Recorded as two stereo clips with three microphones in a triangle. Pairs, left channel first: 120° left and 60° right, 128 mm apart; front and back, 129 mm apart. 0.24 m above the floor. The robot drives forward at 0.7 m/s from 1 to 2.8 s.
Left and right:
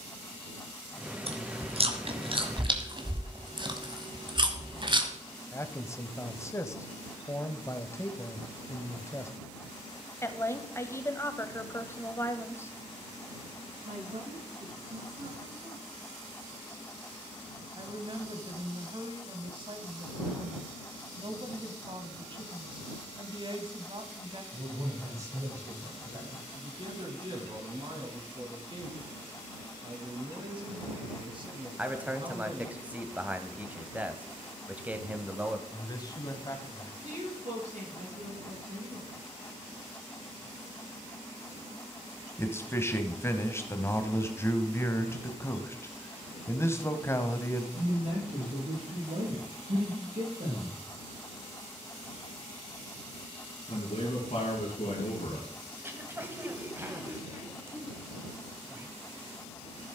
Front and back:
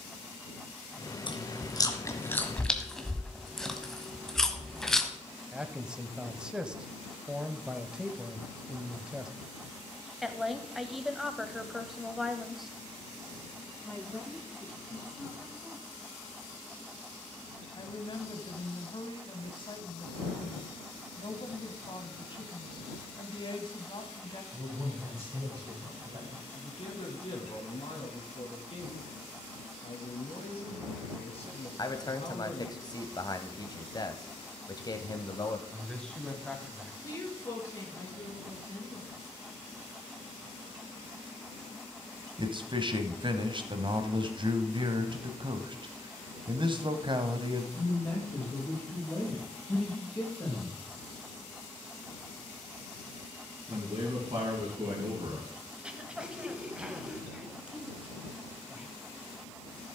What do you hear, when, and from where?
1.3 s chewing: 40° right, 1.8 m; by 5.1 s 85° right, 1.4 m
5.5 s a man speaking: 110° left, 1.0 m
10.2 s a woman speaking: 95° left, 1.0 m
13.8 s a woman speaking: 100° right, 9 m
17.8 s a woman speaking: 35° right, 1.5 m
24.5 s a man speaking: 120° right, 7.5 m
26.5 s a man speaking: 25° right, 2.5 m
31.8 s a man speaking: 5° left, 1.2 m
35.7 s a man speaking: 80° left, 1.8 m
37.0 s a woman speaking: 65° right, 4.5 m
42.4 s a man speaking: straight behind, 1.3 m
47.7 s a man speaking: 80° right, 7 m
53.7 s a man speaking: 140° left, 3 m
55.7 s throat clearing: 110° right, 1.2 m